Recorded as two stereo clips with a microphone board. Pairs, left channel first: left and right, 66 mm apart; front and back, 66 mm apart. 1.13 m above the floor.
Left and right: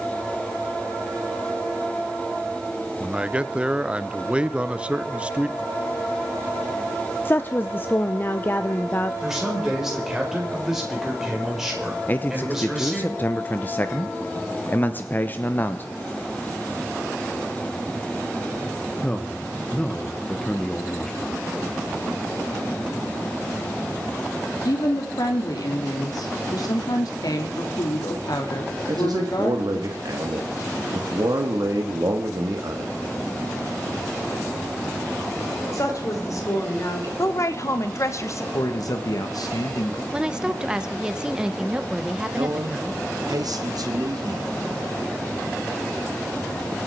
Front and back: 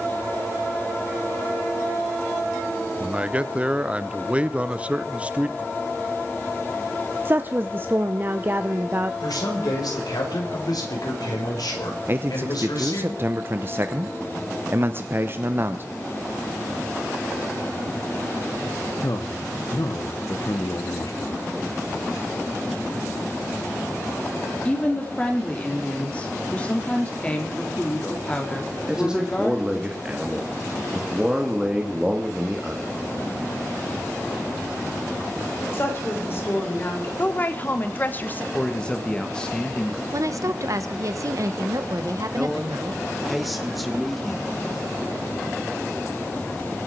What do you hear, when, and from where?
3.0 s a man speaking: 140° right, 0.5 m
7.2 s a woman speaking: 135° left, 0.6 m
9.2 s a man speaking: 5° right, 4.5 m
12.1 s a man speaking: 140° left, 0.7 m
19.0 s a man speaking: 15° left, 1.3 m
24.6 s a woman speaking: 70° left, 2.5 m
28.9 s a man speaking: 105° right, 1.4 m
35.7 s a woman speaking: 50° left, 3 m
37.2 s a woman speaking: 55° left, 1.1 m
38.5 s a man speaking: 75° left, 1.4 m
40.1 s a woman speaking: 165° right, 1.2 m
42.4 s a man speaking: 90° right, 1.7 m